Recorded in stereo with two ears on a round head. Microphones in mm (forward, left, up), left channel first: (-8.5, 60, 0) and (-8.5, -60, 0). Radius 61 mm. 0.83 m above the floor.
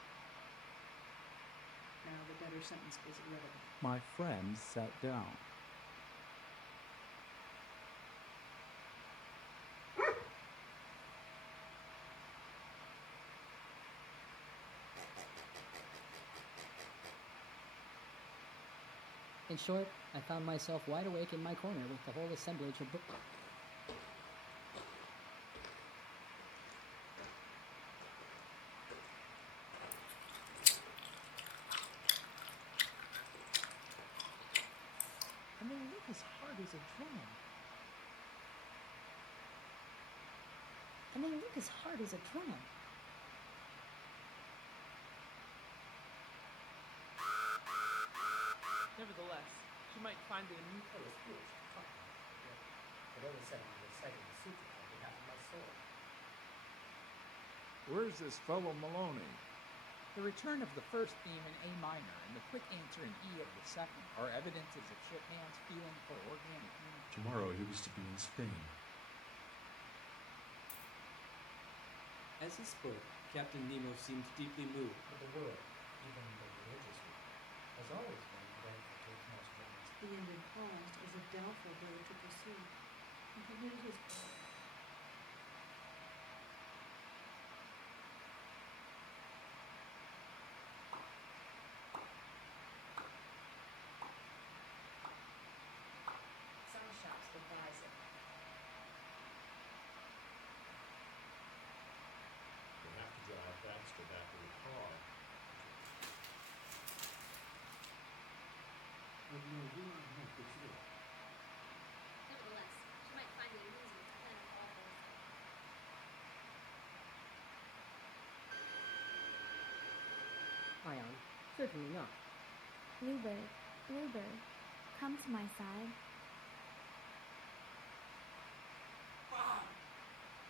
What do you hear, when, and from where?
2.0 s a man speaking: 70° left (ahead or behind), 1.4 m
3.8 s a man speaking: 25° left (ahead or behind), 0.5 m
10.0 s a dog barking: 10° left (ahead or behind), 0.9 m
14.9 s a squeak: 55° right (ahead or behind), 1.3 m
19.5 s a man speaking: 30° right (ahead or behind), 0.6 m
23.1 s footsteps: 10° left (ahead or behind), 1.9 m; by 30.9 s 70° left (ahead or behind), 4.5 m
29.9 s chewing: 60° left (ahead or behind), 1.8 m
35.6 s a woman speaking: 5° right (ahead or behind), 0.7 m
41.1 s a woman speaking: 30° right (ahead or behind), 0.8 m
47.2 s an alarm: centre (ahead or behind), 0.7 m
49.0 s a woman speaking: 10° right (ahead or behind), 0.9 m
50.9 s a man speaking: 20° right (ahead or behind), 3.5 m
57.9 s a man speaking: 20° right (ahead or behind), 0.5 m
60.2 s a woman speaking: 25° left (ahead or behind), 0.7 m
67.1 s a man speaking: 5° right (ahead or behind), 1.2 m
70.7 s a dropped coin: 70° left (ahead or behind), 4.5 m
72.4 s a man speaking: 45° left (ahead or behind), 1.6 m
75.1 s a man speaking: 35° right (ahead or behind), 3 m
80.0 s a woman speaking: 65° right (ahead or behind), 1.9 m
84.1 s a chime: 5° left (ahead or behind), 2 m
90.9 s a pop: 35° right (ahead or behind), 8 m
96.7 s a woman speaking: 55° right (ahead or behind), 3 m
102.8 s a man speaking: 50° left (ahead or behind), 2.5 m
105.8 s crumpling: 40° right (ahead or behind), 6 m
109.3 s a man speaking: 35° right (ahead or behind), 2 m
112.3 s a woman speaking: 75° left (ahead or behind), 2.5 m
118.5 s a violin: 80° right, 3.5 m
120.8 s a man speaking: 15° left (ahead or behind), 0.7 m
123.0 s a woman speaking: 15° right (ahead or behind), 0.7 m
129.3 s a shout: 45° right (ahead or behind), 2.5 m